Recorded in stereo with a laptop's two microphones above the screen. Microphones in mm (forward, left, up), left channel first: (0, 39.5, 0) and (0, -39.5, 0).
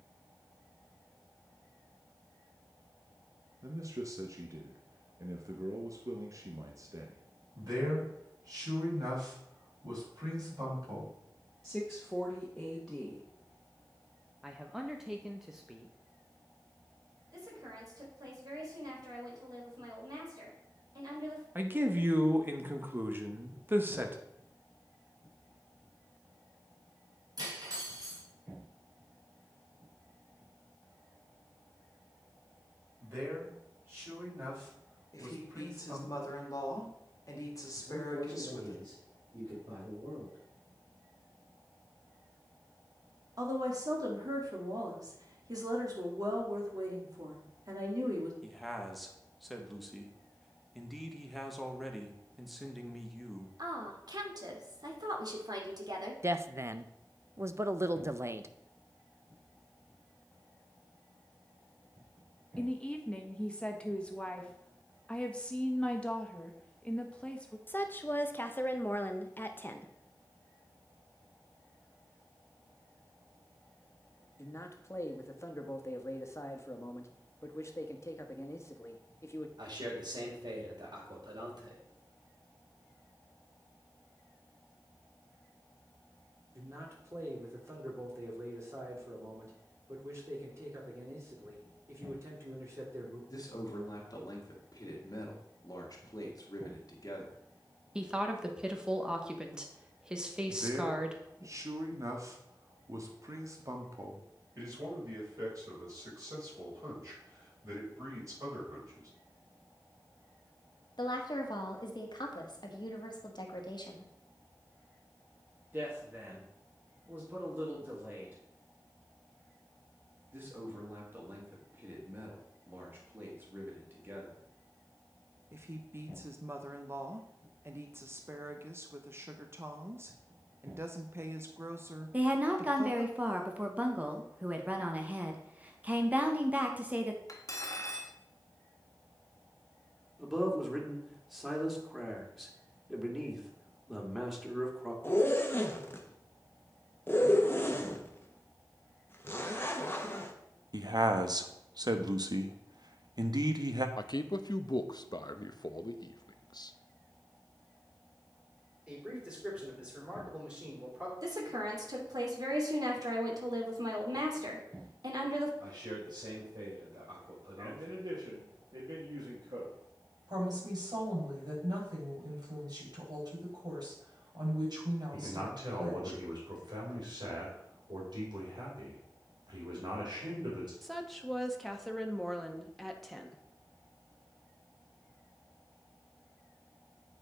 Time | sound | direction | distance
3.6 | a man speaking | 45° right (ahead or behind) | 0.7 m
7.5 | a man speaking | 50° right (ahead or behind) | 5 m
11.6 | a woman speaking | 5° left (ahead or behind) | 1.4 m
14.4 | a man speaking | 5° right (ahead or behind) | 0.5 m
17.3 | a woman speaking | 55° right (ahead or behind) | 4.5 m
21.6 | a man speaking | 30° right (ahead or behind) | 0.8 m
27.4 | cutlery clinking | 55° right (ahead or behind) | 4 m
33.0 | a man speaking | 30° right (ahead or behind) | 4.5 m
35.1 | a woman speaking | 45° left (ahead or behind) | 1.9 m
37.8 | a man speaking | 65° right (ahead or behind) | 4 m
43.4 | a woman speaking | 55° right (ahead or behind) | 2.5 m
48.4 | a man speaking | centre (ahead or behind) | 1.1 m
53.6 | a woman speaking | 60° right (ahead or behind) | 2 m
56.2 | a woman speaking | 35° right (ahead or behind) | 0.5 m
62.6 | a woman speaking | 15° left (ahead or behind) | 1.4 m
67.7 | a woman speaking | 25° left (ahead or behind) | 0.9 m
74.4 | a man speaking | 40° left (ahead or behind) | 1.3 m
79.6 | a man speaking | 70° right (ahead or behind) | 3 m
86.5 | a man speaking | 40° right (ahead or behind) | 3 m
93.3 | a man speaking | 55° left (ahead or behind) | 1.8 m
98.0 | a woman speaking | 10° right (ahead or behind) | 1.0 m
100.5 | a man speaking | 45° right (ahead or behind) | 1.3 m
104.5 | a man speaking | 45° right (ahead or behind) | 5.5 m
111.0 | a woman speaking | 75° left (ahead or behind) | 1.5 m
115.7 | a woman speaking | 25° right (ahead or behind) | 1.7 m
120.3 | a man speaking | 30° right (ahead or behind) | 2 m
125.5 | a woman speaking | 35° right (ahead or behind) | 0.7 m
132.1 | a woman speaking | 20° right (ahead or behind) | 1.0 m
137.3 | cutlery clinking | 45° left (ahead or behind) | 1.3 m
140.2 | a man speaking | 5° right (ahead or behind) | 2.5 m
145.0 | a zipper | 30° left (ahead or behind) | 1.2 m
150.7 | a man speaking | 65° right (ahead or behind) | 0.9 m
154.0 | a man speaking | 65° left (ahead or behind) | 0.6 m
158.9 | a man speaking | 15° right (ahead or behind) | 2.5 m
161.2 | a woman speaking | 60° right (ahead or behind) | 2.5 m
165.6 | a man speaking | 65° right (ahead or behind) | 4.5 m
167.6 | a man speaking | 65° right (ahead or behind) | 2 m
170.3 | a woman speaking | 60° right (ahead or behind) | 5 m
175.1 | a man speaking | 70° right (ahead or behind) | 3 m
180.8 | a woman speaking | centre (ahead or behind) | 1.3 m